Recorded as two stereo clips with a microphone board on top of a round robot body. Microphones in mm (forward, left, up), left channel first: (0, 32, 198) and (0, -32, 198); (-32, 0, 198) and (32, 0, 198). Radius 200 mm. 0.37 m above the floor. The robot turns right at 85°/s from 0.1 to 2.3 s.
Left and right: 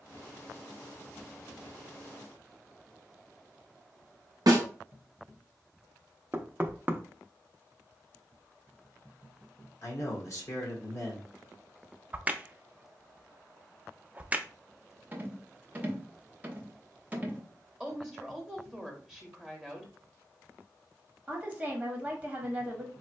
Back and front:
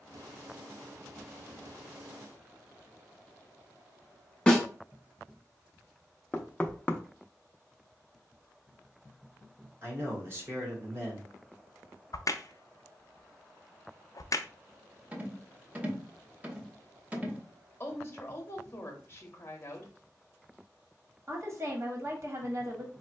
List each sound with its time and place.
4.5 s a snare drum: 105° right, 0.7 m
6.3 s knocking: 125° right, 0.7 m
9.8 s a man speaking: 50° left, 2 m
12.1 s a crack: 155° right, 0.5 m
15.1 s a rattle: 45° right, 1.1 m
17.8 s a woman speaking: 165° right, 1.3 m
21.3 s a woman speaking: 25° right, 1.4 m